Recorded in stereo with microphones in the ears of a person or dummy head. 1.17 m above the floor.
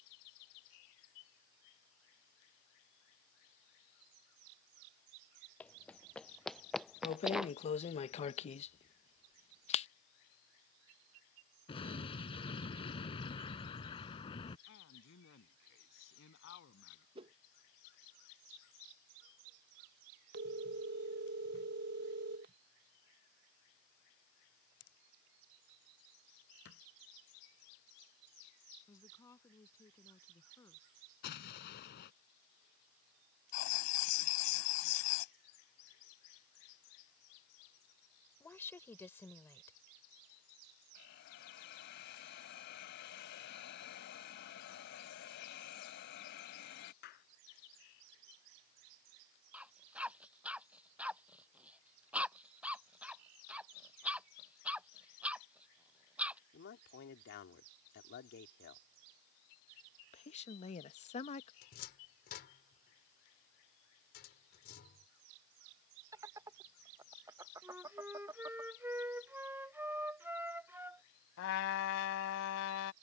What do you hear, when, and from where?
5.6 s running footsteps: 10° left (ahead or behind); by 7.5 s 5° right (ahead or behind)
7.0 s keys jangling: 35° left (ahead or behind)
11.7 s an explosion: 30° left (ahead or behind)
14.7 s a man speaking: 65° left (ahead or behind)
17.1 s a whoosh: 30° right (ahead or behind)
20.3 s a phone ringing: 50° right (ahead or behind)
24.8 s a finger snap: 70° left (ahead or behind)
26.6 s a thud: 60° left (ahead or behind)
28.9 s a woman speaking: 15° left (ahead or behind)
31.2 s an explosion: 60° left (ahead or behind)
33.5 s writing: 90° left
38.4 s a woman speaking: 10° left (ahead or behind)
41.0 s a hiss: 60° left (ahead or behind)
47.0 s a clap: 55° left (ahead or behind)
49.5 s a dog barking: 5° right (ahead or behind)
56.5 s a man speaking: 55° left (ahead or behind)
60.1 s a woman speaking: 35° left (ahead or behind)
61.6 s a cupboard door: 55° left (ahead or behind)
66.1 s laughter: 15° right (ahead or behind)
67.6 s a flute: 10° right (ahead or behind)
71.4 s a trumpet: 70° left (ahead or behind)